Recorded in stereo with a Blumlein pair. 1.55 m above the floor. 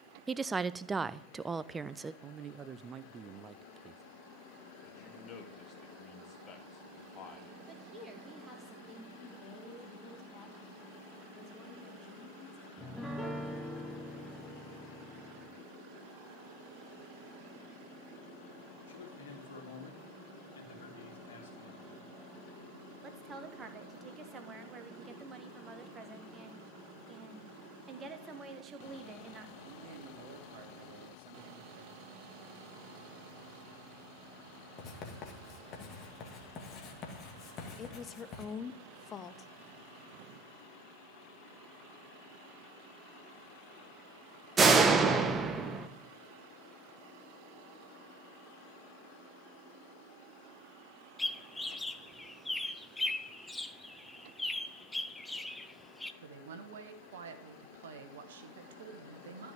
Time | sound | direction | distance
0.3 | a woman speaking | 15° right | 0.5 m
2.2 | a man speaking | 25° right | 0.6 m
4.8 | a man speaking | 25° left | 2 m
7.7 | a woman speaking | 10° right | 3 m
9.2 | a woman speaking | 35° left | 4 m
12.8 | a piano | 5° right | 1.1 m
18.9 | a man speaking | 65° left | 2.5 m
23.0 | a woman speaking | 20° right | 1.7 m
29.6 | a man speaking | 45° right | 2.5 m
34.8 | writing | 30° left | 2.0 m
37.8 | a woman speaking | 25° left | 0.7 m
44.6 | a door slam | 15° right | 1.0 m
51.2 | a bird | 5° left | 0.7 m
56.2 | a woman speaking | 60° right | 1.5 m